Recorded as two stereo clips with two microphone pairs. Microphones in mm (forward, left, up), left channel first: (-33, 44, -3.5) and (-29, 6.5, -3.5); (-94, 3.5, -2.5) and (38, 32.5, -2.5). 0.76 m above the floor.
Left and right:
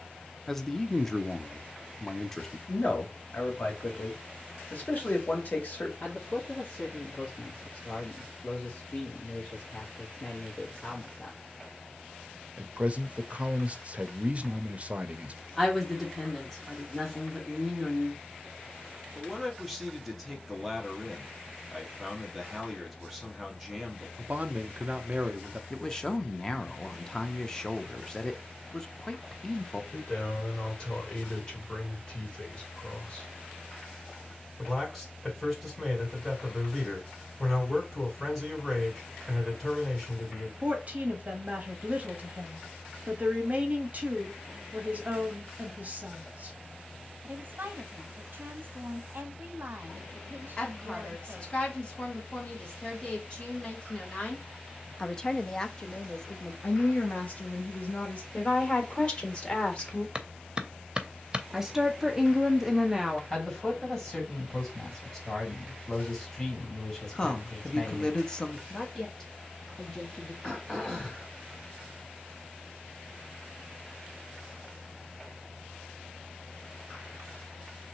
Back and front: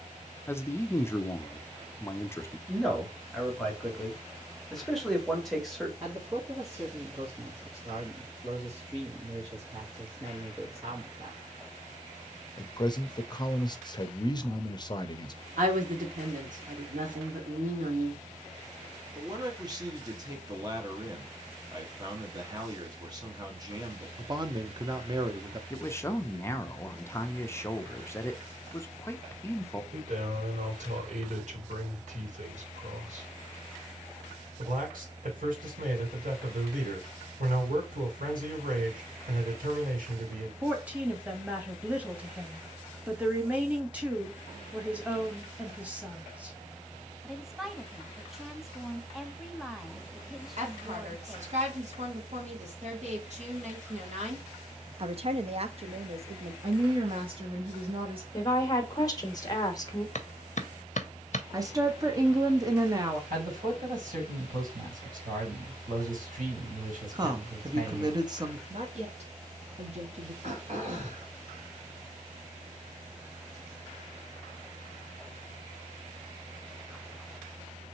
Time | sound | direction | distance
0.5 | a man speaking | 160° left | 0.5 m
2.7 | a man speaking | 105° left | 1.5 m
6.0 | a man speaking | 60° left | 1.4 m
12.6 | a man speaking | 125° right | 0.5 m
15.6 | a woman speaking | 10° left | 1.7 m
19.1 | a man speaking | 10° left | 1.0 m
24.2 | a man speaking | 40° right | 0.7 m
25.7 | a man speaking | 150° left | 0.6 m
29.9 | a man speaking | 35° left | 2 m
34.6 | a man speaking | 10° left | 2.5 m
40.6 | a woman speaking | 65° right | 1.3 m
47.2 | a woman speaking | 75° right | 1.0 m
50.6 | a woman speaking | 40° left | 1.7 m
55.0 | a woman speaking | 35° left | 0.5 m
56.6 | a woman speaking | 55° left | 0.8 m
58.3 | a woman speaking | 140° left | 1.2 m
60.1 | a clap | 150° right | 0.6 m
61.5 | a woman speaking | 10° right | 0.6 m
63.3 | a man speaking | 20° left | 2.5 m
67.1 | a woman speaking | 45° left | 0.7 m
68.7 | a woman speaking | 25° left | 1.0 m
70.4 | throat clearing | 30° left | 1.9 m